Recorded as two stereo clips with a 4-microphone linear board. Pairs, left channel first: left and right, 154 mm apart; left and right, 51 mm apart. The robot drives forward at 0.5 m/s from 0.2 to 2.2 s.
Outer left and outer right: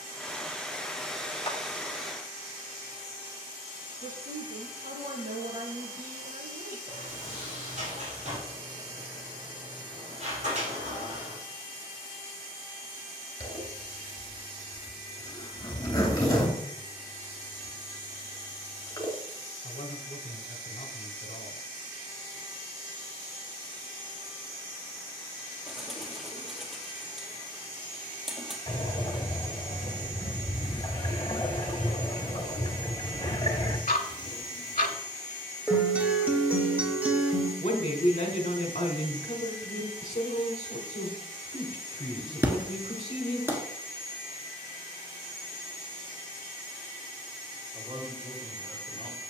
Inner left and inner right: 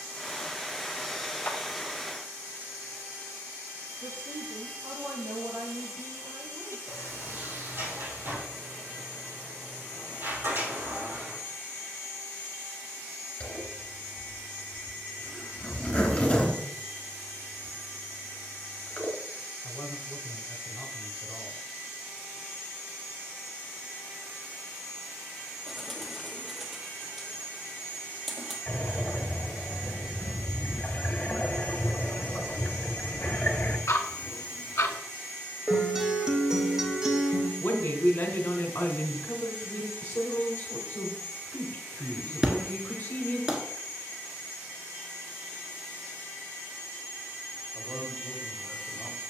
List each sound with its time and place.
1.4 s a clap: 40° left (ahead or behind), 1.4 m; by 1.6 s 35° left (ahead or behind), 1.4 m
4.0 s a woman speaking: 75° right (ahead or behind), 3 m
6.9 s a sliding door: 50° right (ahead or behind), 4.5 m
13.4 s a zipper: 25° left (ahead or behind), 2.5 m
19.6 s a man speaking: 55° left (ahead or behind), 1.4 m
25.7 s a bird: centre (ahead or behind), 1.8 m
28.7 s breathing: 30° left (ahead or behind), 1.3 m
33.9 s ticking: 65° left (ahead or behind), 1.0 m
35.7 s a guitar: 10° right (ahead or behind), 1.0 m
37.6 s a woman speaking: 45° left (ahead or behind), 1.5 m
42.4 s an explosion: 15° right (ahead or behind), 1.3 m
47.7 s a man speaking: 35° right (ahead or behind), 3.5 m